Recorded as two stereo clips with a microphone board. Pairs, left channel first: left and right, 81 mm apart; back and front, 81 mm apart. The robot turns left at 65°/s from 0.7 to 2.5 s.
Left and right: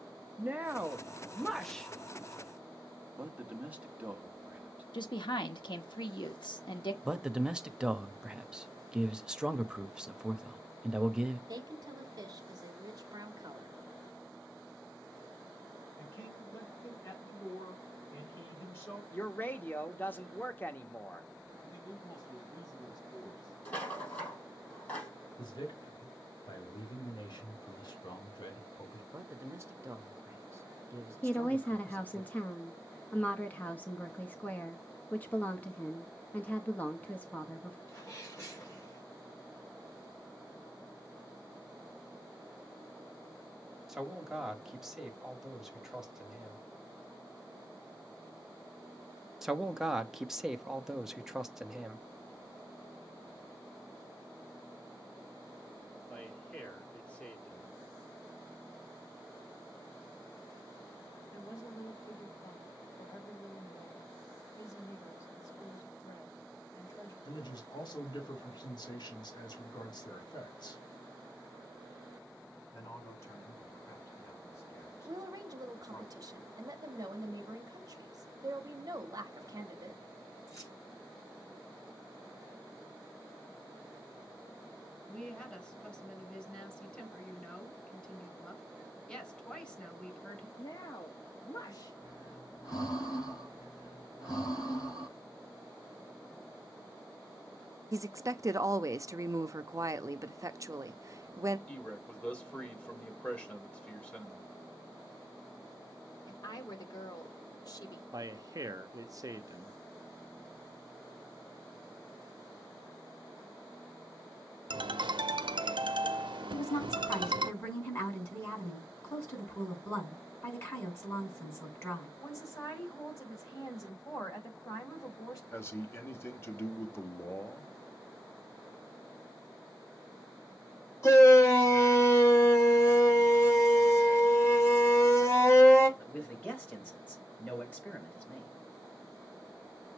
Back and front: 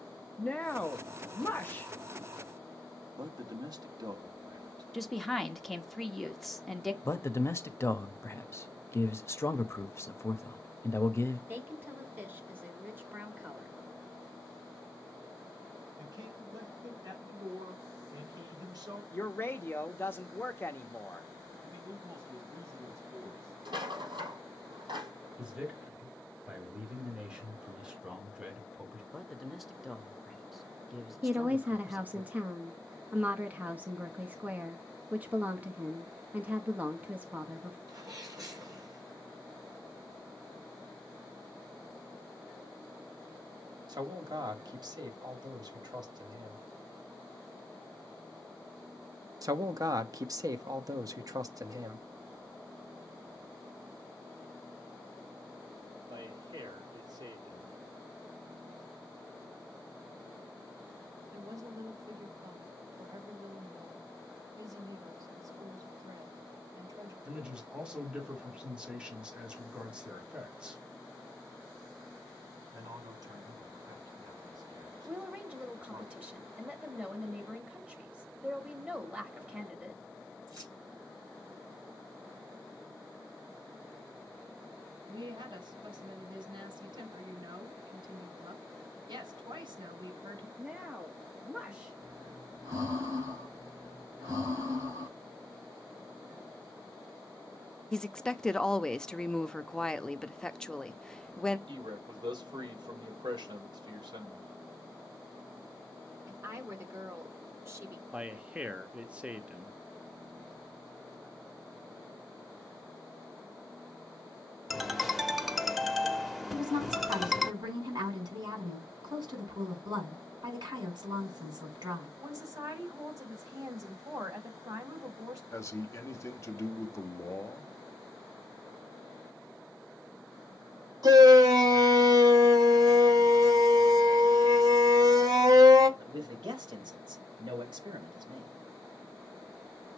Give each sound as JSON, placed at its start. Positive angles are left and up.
{"t": 0.4, "sound": "a woman speaking", "azimuth_deg": -125, "distance_m": 0.8}
{"t": 3.1, "sound": "a man speaking", "azimuth_deg": -20, "distance_m": 1.2}
{"t": 4.9, "sound": "a woman speaking", "azimuth_deg": 90, "distance_m": 1.2}
{"t": 7.0, "sound": "a man speaking", "azimuth_deg": -165, "distance_m": 0.9}
{"t": 11.5, "sound": "a woman speaking", "azimuth_deg": -60, "distance_m": 1.3}
{"t": 16.0, "sound": "a man speaking", "azimuth_deg": 30, "distance_m": 4.0}
{"t": 19.1, "sound": "a man speaking", "azimuth_deg": 140, "distance_m": 1.0}
{"t": 21.6, "sound": "a man speaking", "azimuth_deg": 50, "distance_m": 4.5}
{"t": 23.6, "sound": "a rattle", "azimuth_deg": 20, "distance_m": 4.0}
{"t": 25.4, "sound": "a man speaking", "azimuth_deg": 75, "distance_m": 2.0}
{"t": 29.1, "sound": "a man speaking", "azimuth_deg": -90, "distance_m": 0.9}
{"t": 31.2, "sound": "a woman speaking", "azimuth_deg": 45, "distance_m": 0.8}
{"t": 37.9, "sound": "a sneeze", "azimuth_deg": 40, "distance_m": 3.0}
{"t": 43.9, "sound": "a man speaking", "azimuth_deg": -5, "distance_m": 2.0}
{"t": 49.4, "sound": "a man speaking", "azimuth_deg": -5, "distance_m": 1.0}
{"t": 56.1, "sound": "a man speaking", "azimuth_deg": 20, "distance_m": 2.5}
{"t": 61.3, "sound": "a woman speaking", "azimuth_deg": 45, "distance_m": 2.5}
{"t": 67.2, "sound": "a man speaking", "azimuth_deg": 75, "distance_m": 2.5}
{"t": 72.7, "sound": "a man speaking", "azimuth_deg": 35, "distance_m": 5.5}
{"t": 75.0, "sound": "a woman speaking", "azimuth_deg": -70, "distance_m": 1.4}
{"t": 80.5, "sound": "keys jangling", "azimuth_deg": 40, "distance_m": 4.5}
{"t": 85.1, "sound": "a woman speaking", "azimuth_deg": 10, "distance_m": 3.0}
{"t": 90.6, "sound": "a woman speaking", "azimuth_deg": 70, "distance_m": 1.4}
{"t": 92.0, "sound": "breathing", "azimuth_deg": 50, "distance_m": 5.0}
{"t": 97.9, "sound": "a woman speaking", "azimuth_deg": -105, "distance_m": 0.6}
{"t": 101.7, "sound": "a man speaking", "azimuth_deg": 15, "distance_m": 2.5}
{"t": 106.3, "sound": "a woman speaking", "azimuth_deg": 55, "distance_m": 1.9}
{"t": 108.1, "sound": "a man speaking", "azimuth_deg": -70, "distance_m": 0.8}
{"t": 114.7, "sound": "a ringtone", "azimuth_deg": -90, "distance_m": 0.8}
{"t": 116.5, "sound": "a woman speaking", "azimuth_deg": 35, "distance_m": 5.5}
{"t": 122.2, "sound": "a woman speaking", "azimuth_deg": 45, "distance_m": 4.0}
{"t": 125.5, "sound": "a man speaking", "azimuth_deg": 140, "distance_m": 1.2}
{"t": 131.0, "sound": "a shout", "azimuth_deg": 35, "distance_m": 3.0}
{"t": 136.0, "sound": "a man speaking", "azimuth_deg": 20, "distance_m": 3.0}